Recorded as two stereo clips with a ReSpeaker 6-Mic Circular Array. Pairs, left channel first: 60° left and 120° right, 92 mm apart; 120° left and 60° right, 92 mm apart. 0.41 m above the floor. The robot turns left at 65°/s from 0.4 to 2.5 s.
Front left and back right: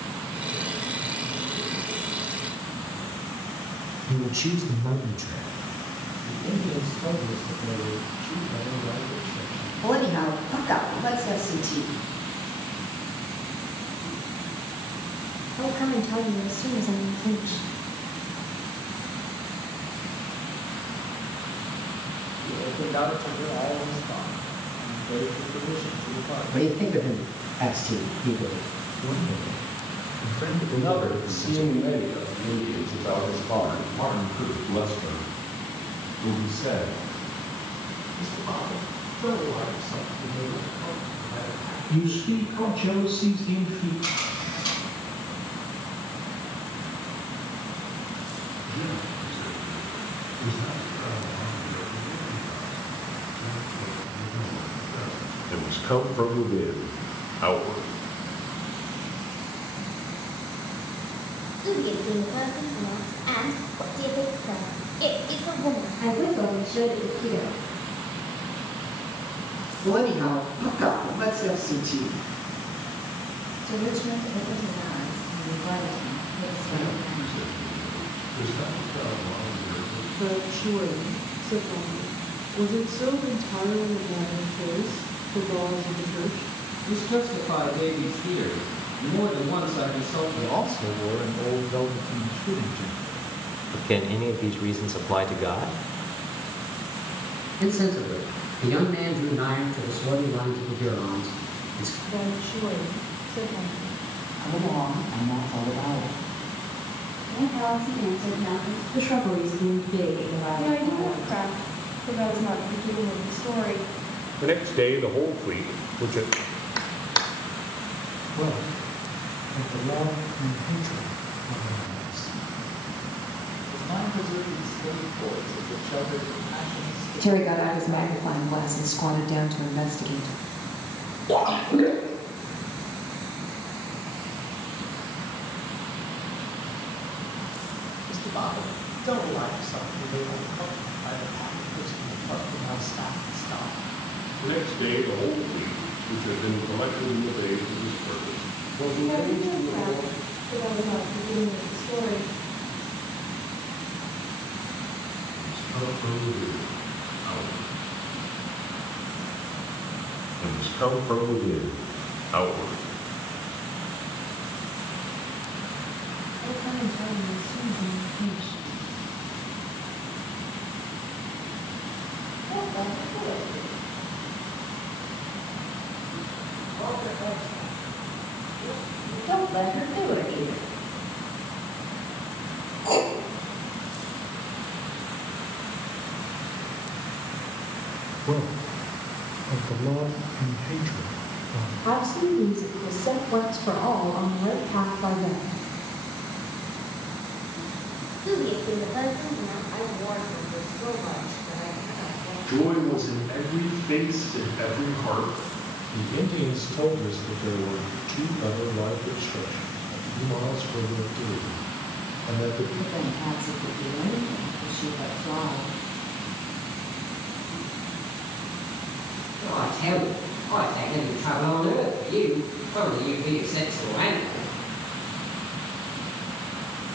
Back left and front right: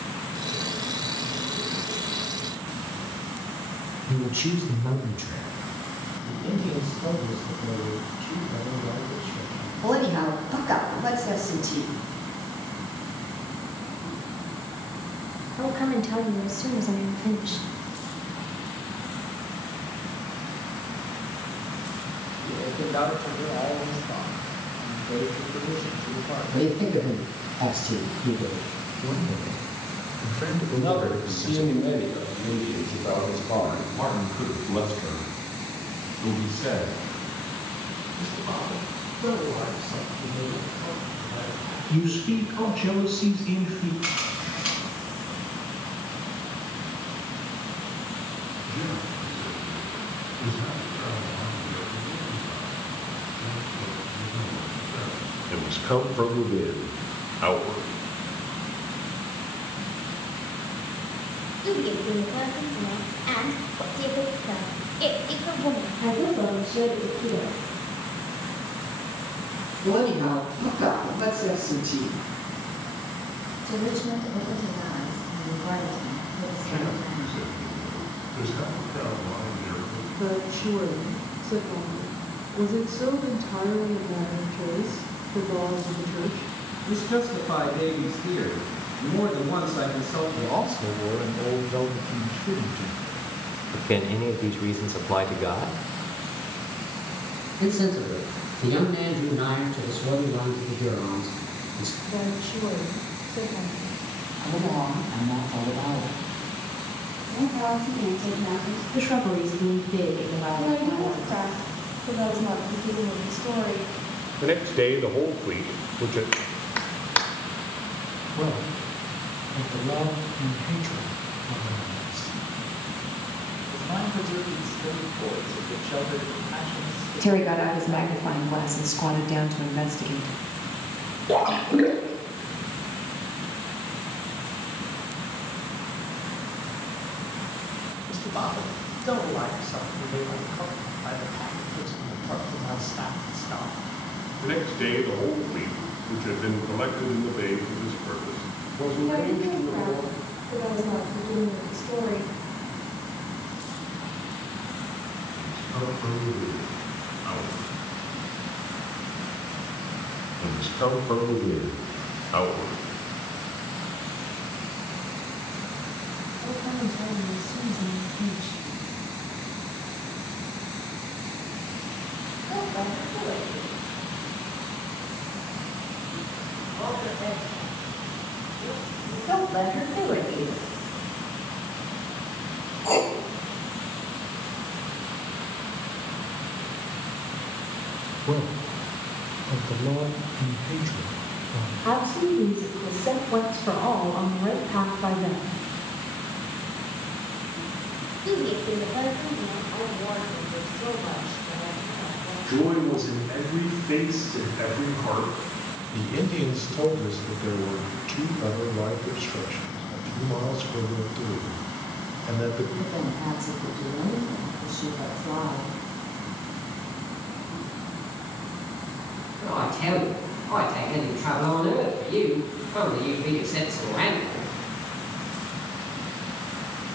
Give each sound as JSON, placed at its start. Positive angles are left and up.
{"t": 4.1, "sound": "a man speaking", "azimuth_deg": -105, "distance_m": 1.1}
{"t": 6.2, "sound": "a man speaking", "azimuth_deg": -45, "distance_m": 3.5}
{"t": 9.8, "sound": "a woman speaking", "azimuth_deg": -5, "distance_m": 2.5}
{"t": 15.6, "sound": "a woman speaking", "azimuth_deg": 20, "distance_m": 1.6}
{"t": 22.4, "sound": "a man speaking", "azimuth_deg": 85, "distance_m": 2.0}
{"t": 26.5, "sound": "a man speaking", "azimuth_deg": -45, "distance_m": 2.5}
{"t": 29.0, "sound": "a man speaking", "azimuth_deg": 35, "distance_m": 1.3}
{"t": 30.7, "sound": "a man speaking", "azimuth_deg": 115, "distance_m": 1.7}
{"t": 33.9, "sound": "a man speaking", "azimuth_deg": 40, "distance_m": 2.5}
{"t": 38.2, "sound": "a man speaking", "azimuth_deg": -40, "distance_m": 3.5}
{"t": 41.9, "sound": "a man speaking", "azimuth_deg": 35, "distance_m": 3.5}
{"t": 44.0, "sound": "a camera shutter", "azimuth_deg": 20, "distance_m": 3.0}
{"t": 48.6, "sound": "a man speaking", "azimuth_deg": 55, "distance_m": 3.5}
{"t": 55.5, "sound": "a man speaking", "azimuth_deg": 20, "distance_m": 1.1}
{"t": 61.6, "sound": "a woman speaking", "azimuth_deg": 95, "distance_m": 1.7}
{"t": 66.0, "sound": "a woman speaking", "azimuth_deg": -40, "distance_m": 4.0}
{"t": 69.8, "sound": "a woman speaking", "azimuth_deg": -45, "distance_m": 4.5}
{"t": 73.7, "sound": "a woman speaking", "azimuth_deg": 5, "distance_m": 3.5}
{"t": 76.6, "sound": "a man speaking", "azimuth_deg": 40, "distance_m": 3.5}
{"t": 80.1, "sound": "a woman speaking", "azimuth_deg": -95, "distance_m": 1.2}
{"t": 86.8, "sound": "a man speaking", "azimuth_deg": 75, "distance_m": 3.5}
{"t": 90.4, "sound": "a man speaking", "azimuth_deg": 0, "distance_m": 1.0}
{"t": 93.7, "sound": "a man speaking", "azimuth_deg": 120, "distance_m": 0.8}
{"t": 97.6, "sound": "a man speaking", "azimuth_deg": -60, "distance_m": 2.5}
{"t": 102.0, "sound": "a woman speaking", "azimuth_deg": 125, "distance_m": 1.4}
{"t": 104.4, "sound": "a woman speaking", "azimuth_deg": 0, "distance_m": 1.9}
{"t": 107.3, "sound": "a woman speaking", "azimuth_deg": -55, "distance_m": 1.7}
{"t": 108.9, "sound": "a woman speaking", "azimuth_deg": 35, "distance_m": 3.0}
{"t": 110.6, "sound": "a woman speaking", "azimuth_deg": -15, "distance_m": 1.9}
{"t": 114.4, "sound": "a man speaking", "azimuth_deg": -95, "distance_m": 0.8}
{"t": 116.3, "sound": "a clap", "azimuth_deg": 55, "distance_m": 0.8}
{"t": 118.4, "sound": "a man speaking", "azimuth_deg": 35, "distance_m": 1.7}
{"t": 123.7, "sound": "a man speaking", "azimuth_deg": 30, "distance_m": 3.0}
{"t": 127.2, "sound": "a woman speaking", "azimuth_deg": 65, "distance_m": 2.0}
{"t": 131.3, "sound": "a splash", "azimuth_deg": 20, "distance_m": 2.0}
{"t": 138.1, "sound": "a man speaking", "azimuth_deg": 40, "distance_m": 2.0}
{"t": 144.4, "sound": "a man speaking", "azimuth_deg": 45, "distance_m": 2.0}
{"t": 149.0, "sound": "a woman speaking", "azimuth_deg": -10, "distance_m": 3.0}
{"t": 155.3, "sound": "a man speaking", "azimuth_deg": 55, "distance_m": 3.5}
{"t": 160.4, "sound": "a man speaking", "azimuth_deg": 125, "distance_m": 1.4}
{"t": 166.4, "sound": "a woman speaking", "azimuth_deg": -15, "distance_m": 3.0}
{"t": 172.5, "sound": "a woman speaking", "azimuth_deg": 55, "distance_m": 1.9}
{"t": 176.7, "sound": "a man speaking", "azimuth_deg": 35, "distance_m": 3.5}
{"t": 179.3, "sound": "a woman speaking", "azimuth_deg": 70, "distance_m": 3.0}
{"t": 182.8, "sound": "writing", "azimuth_deg": 65, "distance_m": 1.4}
{"t": 188.3, "sound": "a man speaking", "azimuth_deg": -55, "distance_m": 1.1}
{"t": 191.8, "sound": "a woman speaking", "azimuth_deg": 55, "distance_m": 2.0}
{"t": 198.2, "sound": "a woman speaking", "azimuth_deg": -60, "distance_m": 1.4}
{"t": 199.7, "sound": "a woman speaking", "azimuth_deg": 120, "distance_m": 1.9}
{"t": 202.5, "sound": "a man speaking", "azimuth_deg": -5, "distance_m": 3.5}
{"t": 205.9, "sound": "a man speaking", "azimuth_deg": 35, "distance_m": 1.9}
{"t": 212.8, "sound": "a woman speaking", "azimuth_deg": -10, "distance_m": 3.0}
{"t": 219.4, "sound": "a man speaking", "azimuth_deg": 30, "distance_m": 3.5}